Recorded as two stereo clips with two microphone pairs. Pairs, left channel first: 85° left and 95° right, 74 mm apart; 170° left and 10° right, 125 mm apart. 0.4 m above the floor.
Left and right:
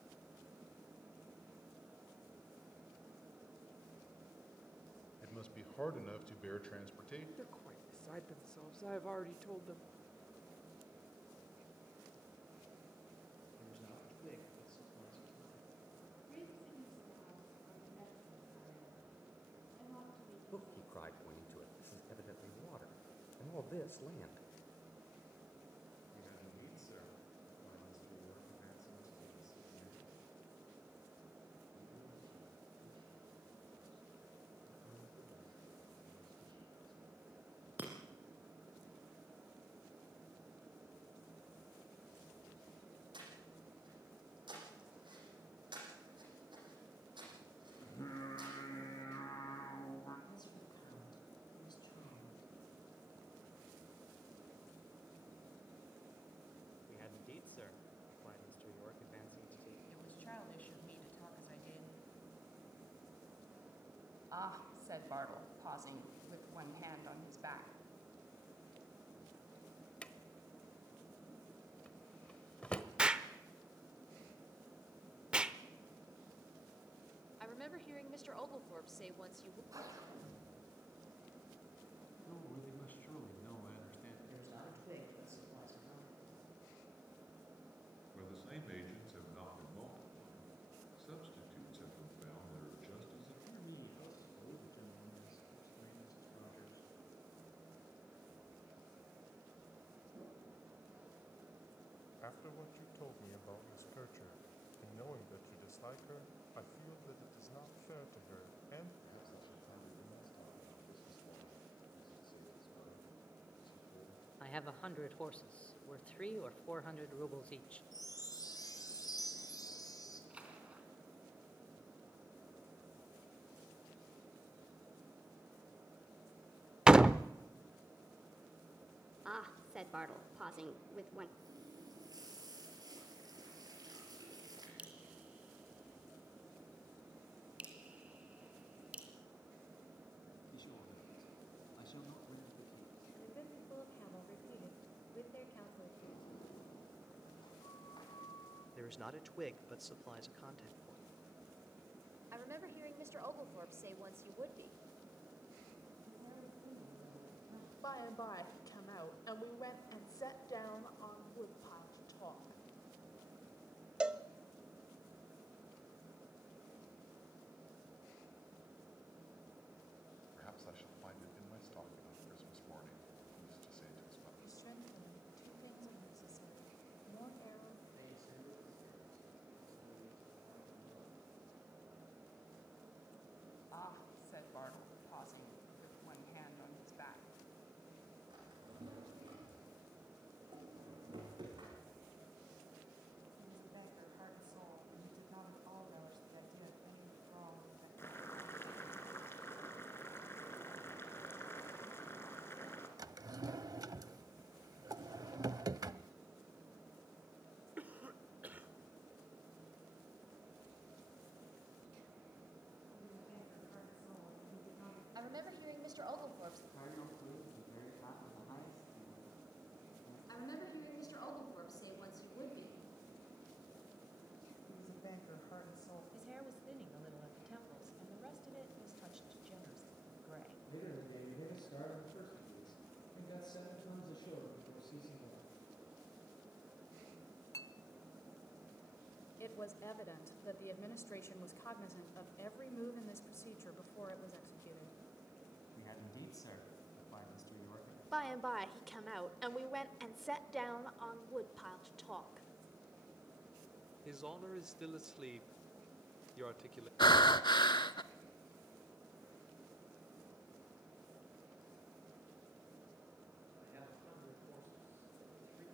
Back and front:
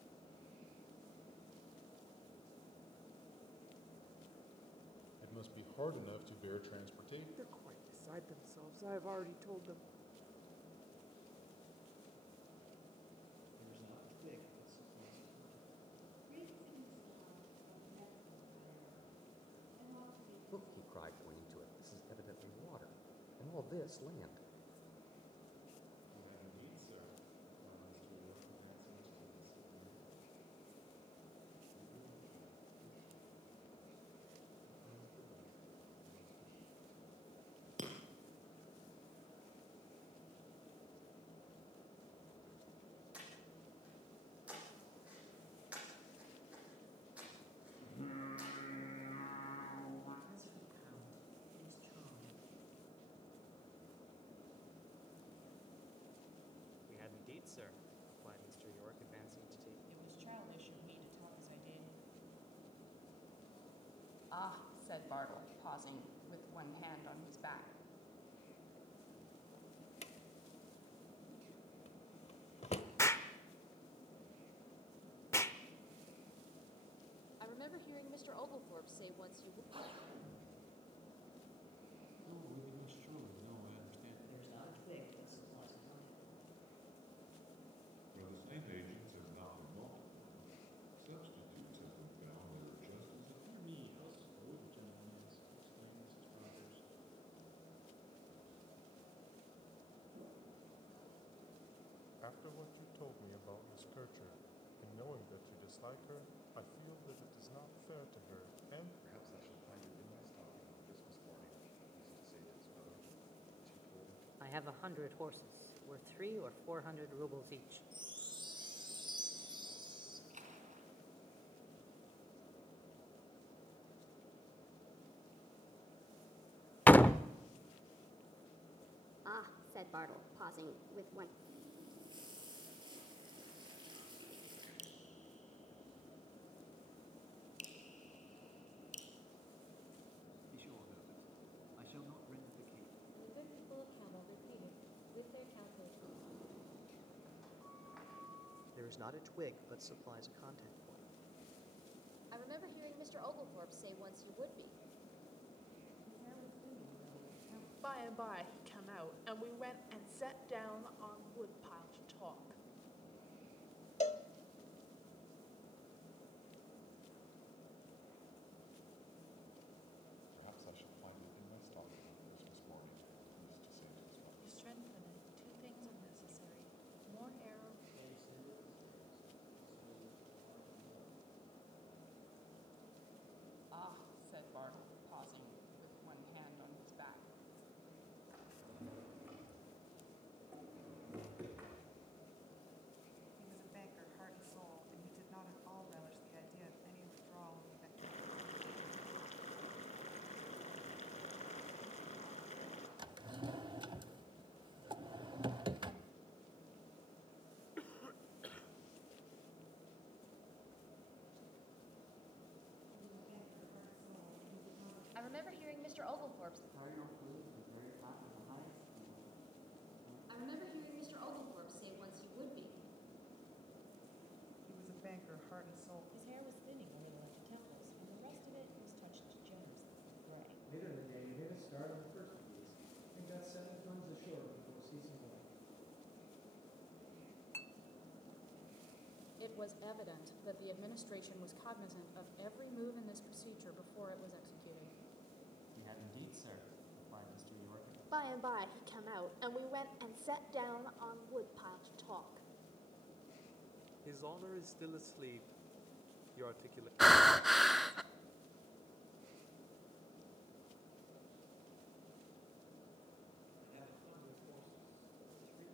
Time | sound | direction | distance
5.2 | a man speaking | 155° left | 1.8 m
7.4 | a woman speaking | 15° left | 0.8 m
13.6 | a man speaking | 5° left | 8.5 m
16.3 | a woman speaking | 10° right | 10 m
20.5 | a man speaking | 130° left | 1.2 m
26.1 | a man speaking | 35° left | 6.5 m
31.7 | a man speaking | 95° right | 7.5 m
37.8 | breaking glass | 30° right | 4.5 m
43.1 | breathing | 90° right | 9 m
47.8 | singing | 130° left | 3 m
50.3 | a woman speaking | 60° left | 6 m
56.9 | a man speaking | 80° left | 1.5 m
59.9 | a woman speaking | 15° left | 3 m
64.3 | a woman speaking | 135° right | 2.5 m
70.0 | a drawer | 155° left | 1.1 m
73.0 | an explosion | 155° right | 0.9 m
77.4 | a woman speaking | 170° left | 1.0 m
79.7 | a whoosh | 55° right | 4.5 m
82.3 | a man speaking | 15° left | 3.5 m
84.3 | a man speaking | 150° right | 8 m
88.1 | a man speaking | 10° right | 7 m
93.5 | a man speaking | 40° left | 5.5 m
100.1 | a toilet flushing | 35° right | 8 m
102.2 | a man speaking | 125° left | 1.3 m
109.0 | a man speaking | 85° left | 6.5 m
114.4 | a man speaking | 30° left | 0.9 m
117.9 | a chime | 45° left | 3 m
120.3 | a splash | 25° right | 3.5 m
126.9 | a door slam | 145° right | 0.6 m
129.2 | a woman speaking | 35° right | 0.8 m
131.4 | a running tap | 65° right | 6 m
134.8 | dripping | 170° right | 3 m
140.5 | a man speaking | 65° left | 3.5 m
143.2 | a woman speaking | 135° left | 1.8 m
146.0 | a sliding door | 85° left | 3.5 m
148.8 | a man speaking | 15° right | 0.8 m
152.3 | a woman speaking | 60° right | 1.2 m
156.1 | a woman speaking | 85° right | 3.5 m
157.8 | a woman speaking | 80° left | 1.6 m
164.0 | a cowbell | 170° right | 1.1 m
170.3 | a man speaking | 160° left | 2.5 m
174.4 | a woman speaking | 75° left | 2 m
177.9 | a man speaking | 55° right | 7.5 m
183.7 | a woman speaking | 40° left | 2 m
188.3 | a drawer | 85° right | 7 m
193.4 | a woman speaking | 100° right | 3 m
198.0 | boiling | 145° left | 2.5 m
203.0 | a drawer | 65° right | 0.6 m
207.8 | a cough | 125° right | 1.2 m
212.9 | a woman speaking | 15° left | 4.5 m
215.2 | a woman speaking | 90° right | 2.5 m
216.7 | a man speaking | 45° left | 4 m
220.3 | a woman speaking | 45° left | 5.5 m
224.7 | a woman speaking | 75° left | 2.0 m
226.1 | a woman speaking | 20° right | 2.5 m
230.7 | a man speaking | 105° left | 6.5 m
237.5 | a clink | 110° left | 0.6 m
239.4 | a woman speaking | 125° left | 1.7 m
245.8 | a man speaking | 45° left | 3.5 m
248.1 | a woman speaking | 10° right | 1.1 m
254.1 | a man speaking | 40° right | 0.8 m
257.0 | breathing | 85° left | 0.7 m
263.6 | a man speaking | 35° right | 8.5 m